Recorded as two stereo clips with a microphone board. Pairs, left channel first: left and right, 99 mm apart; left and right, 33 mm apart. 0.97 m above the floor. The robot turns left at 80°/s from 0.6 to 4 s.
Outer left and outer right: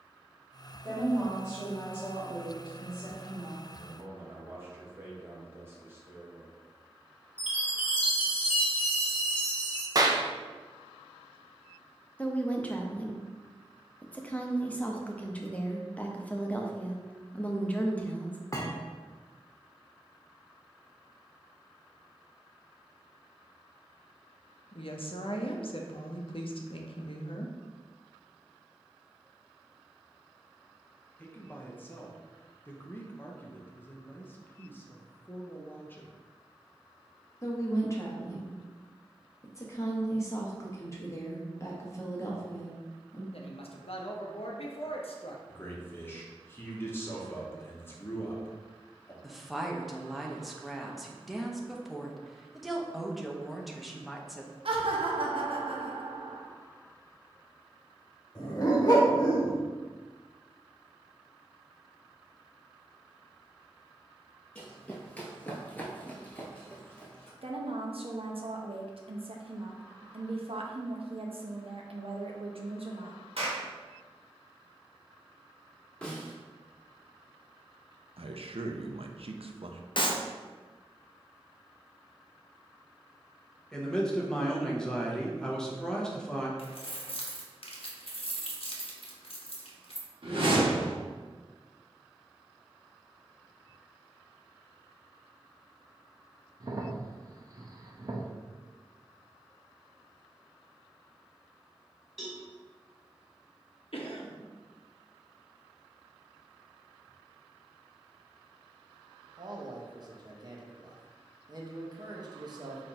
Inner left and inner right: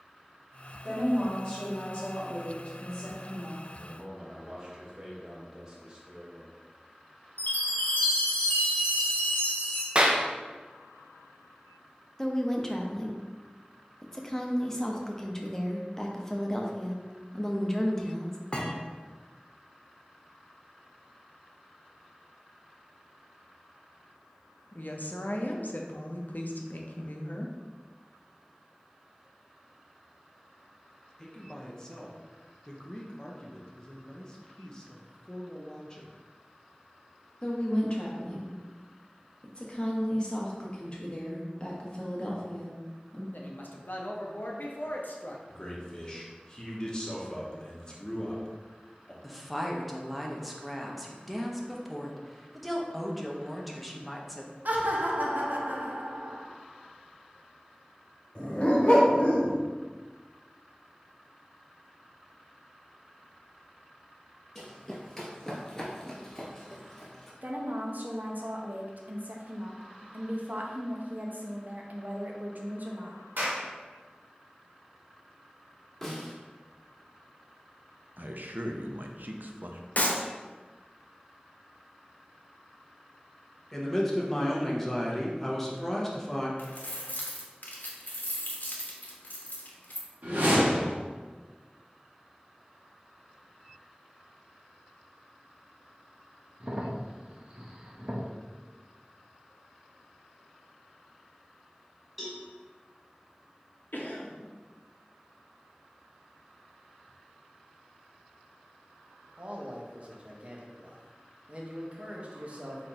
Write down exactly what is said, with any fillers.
Ten Marks Ronaldo eight in September. I watched your fade down Dusty Stewart. Though we went traveling, it's a kindly, softly country there, back of Philadelphia, among the German towns. Yes, sir, I am, said Polly, pleased to think he knew her. Taken by itself, the Greek argument is a nice piece of formal logic. Though we went traveling, it's a kindly, softly country there, back of Philadelphia. Then he must have gone overboard before it struck. Great fish heaved itself up and threw up. The fire delighted Scraps, who danced before it until Ojo warned her she might say, Then a monster Lancelot waked and set him up, and bethought him what he had seen there and whether it were dreams or not. I assure you my cheeks flutter. In the midst of my own anxiety, I was surprised to find all life is a gigantic life, and you encouraged yourself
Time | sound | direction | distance
0.8 | a woman speaking | 170° right | 2.0 m
3.8 | a man speaking | 10° right (ahead or behind) | 0.9 m
7.4 | a chime | 65° left (ahead or behind) | 1.4 m
9.9 | a clap | 35° right (ahead or behind) | 0.5 m
12.2 | a woman speaking | 15° left (ahead or behind) | 0.6 m
18.5 | a thud | 30° left (ahead or behind) | 0.6 m
24.7 | a woman speaking | 60° left (ahead or behind) | 0.6 m
31.2 | a man speaking | 20° left (ahead or behind) | 0.6 m
37.4 | a woman speaking | 30° left (ahead or behind) | 1.0 m
43.3 | a woman speaking | 70° left (ahead or behind) | 0.5 m
45.5 | a man speaking | 20° left (ahead or behind) | 0.8 m
49.2 | a woman speaking | centre (ahead or behind) | 0.6 m
54.6 | laughter | 65° right (ahead or behind) | 0.8 m
58.4 | a dog barking | 40° left (ahead or behind) | 1.0 m
64.5 | running footsteps | 10° left (ahead or behind) | 1.4 m
67.4 | a woman speaking | 65° right (ahead or behind) | 0.7 m
73.4 | a clap | 70° right (ahead or behind) | 1.1 m
76.0 | a snare drum | 10° left (ahead or behind) | 1.0 m
78.2 | a man speaking | 70° right (ahead or behind) | 0.5 m
80.0 | a clap | 55° left (ahead or behind) | 0.5 m
83.7 | a man speaking | 10° left (ahead or behind) | 0.9 m
86.6 | keys jangling | 70° left (ahead or behind) | 0.7 m
90.2 | a whoosh | 60° right (ahead or behind) | 1.1 m
96.6 | a crack | 35° right (ahead or behind) | 0.5 m
102.2 | a cowbell | 5° right (ahead or behind) | 1.9 m
103.9 | a cough | 70° left (ahead or behind) | 0.8 m
109.4 | a man speaking | 40° right (ahead or behind) | 0.7 m